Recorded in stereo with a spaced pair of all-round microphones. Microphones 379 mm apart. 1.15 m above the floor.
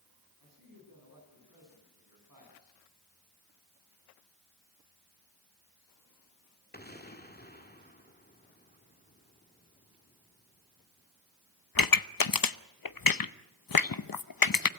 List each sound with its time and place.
0.4 s a man speaking: 60° right (ahead or behind), 9 m
6.7 s an explosion: 25° left (ahead or behind), 1.9 m
11.8 s a pop: 65° left (ahead or behind), 0.7 m